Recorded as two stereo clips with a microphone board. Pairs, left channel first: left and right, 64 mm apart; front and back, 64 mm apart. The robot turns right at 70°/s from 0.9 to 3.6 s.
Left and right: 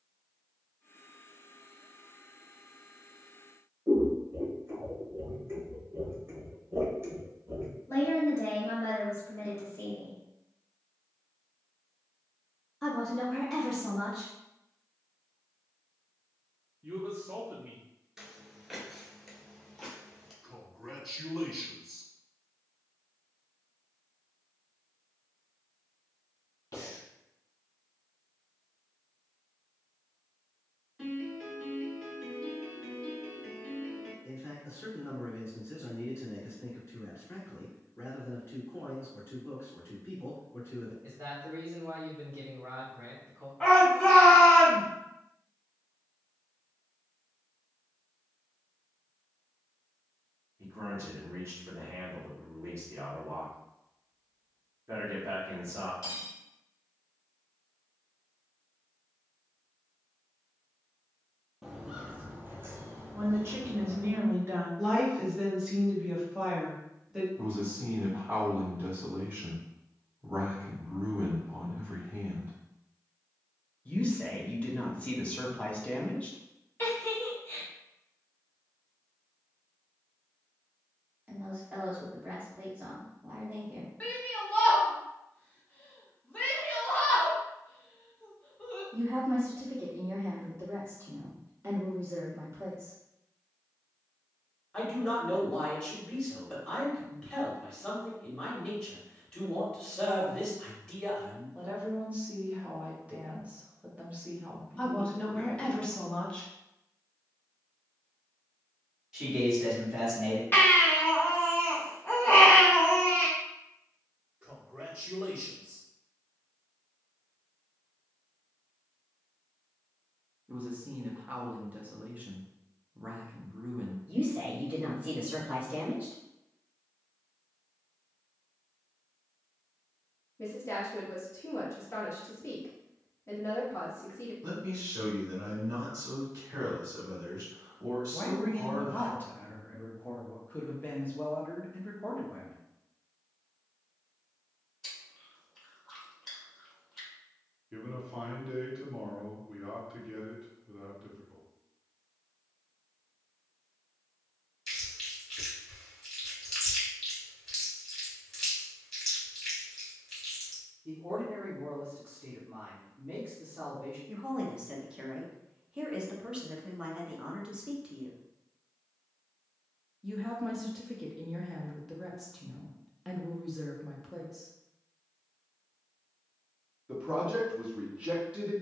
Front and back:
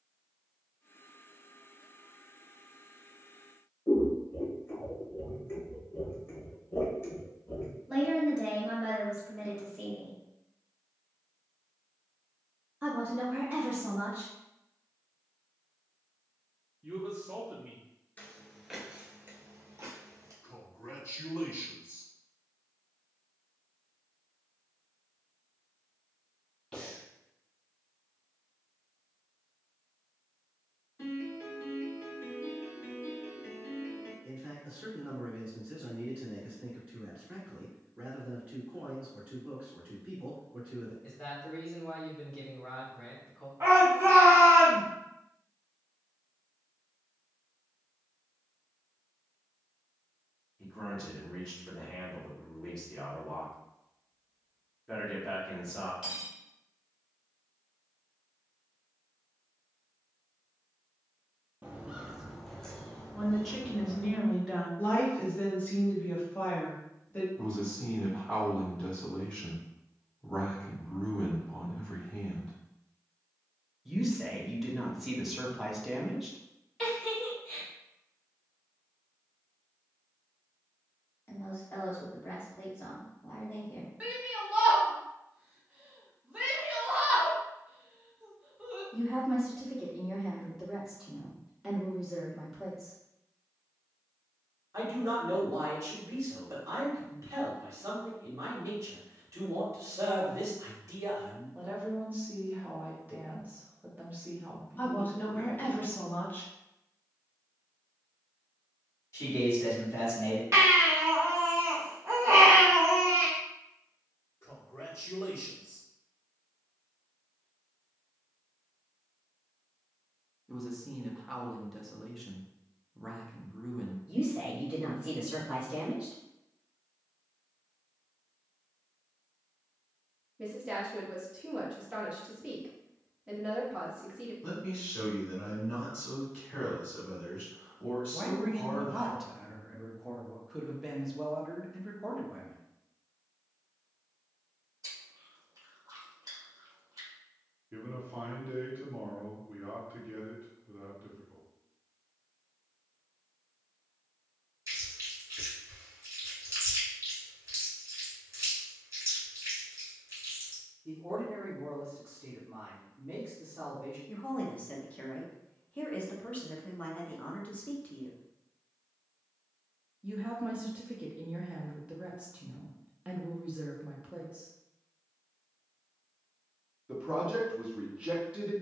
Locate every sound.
3.9 s scissors: 45° right, 0.7 m
7.9 s a woman speaking: 105° left, 1.3 m
12.8 s a woman speaking: 170° left, 0.6 m
16.8 s a man speaking: 125° right, 0.6 m
18.2 s footsteps: 15° right, 0.6 m; by 20.3 s 175° left, 1.1 m
20.4 s a man speaking: 5° right, 1.7 m
26.7 s breathing: 75° left, 0.8 m
31.0 s a piano: 20° right, 1.8 m
34.2 s a man speaking: 120° left, 1.5 m
41.0 s a man speaking: 70° right, 1.7 m
43.6 s a shout: 160° left, 1.8 m
50.6 s a man speaking: 80° right, 0.9 m
56.0 s cutlery clinking: 100° left, 1.3 m
61.6 s footsteps: 170° right, 0.7 m; by 64.1 s 55° right, 1.3 m
63.1 s a woman speaking: 85° right, 0.8 m
64.8 s a woman speaking: 15° right, 1.0 m
67.4 s a man speaking: 60° right, 1.5 m
73.8 s a woman speaking: 95° left, 0.6 m
76.8 s a giggle: 90° left, 1.5 m
81.3 s a woman speaking: 35° right, 1.3 m
84.0 s a shout: 130° left, 0.9 m
88.9 s a woman speaking: 95° right, 1.4 m
94.7 s a man speaking: 165° left, 1.3 m
101.5 s a woman speaking: 140° right, 0.9 m
104.8 s a woman speaking: 25° left, 0.7 m
109.1 s a man speaking: 15° right, 1.8 m
110.5 s a baby crying: 145° left, 0.9 m
114.4 s a man speaking: 15° right, 1.3 m
120.5 s a man speaking: 85° right, 0.6 m
124.1 s a woman speaking: 125° right, 1.2 m
130.4 s a woman speaking: 110° left, 0.9 m
134.4 s a man speaking: 60° right, 1.4 m
138.1 s a man speaking: 95° left, 0.6 m
144.8 s chewing: 175° left, 0.9 m
147.7 s a man speaking: 160° right, 0.7 m
154.7 s chewing: 170° left, 1.7 m
160.8 s a man speaking: 135° right, 0.8 m
164.1 s a woman speaking: 30° right, 0.6 m
170.0 s a woman speaking: straight behind, 0.5 m
176.9 s a man speaking: 130° right, 0.7 m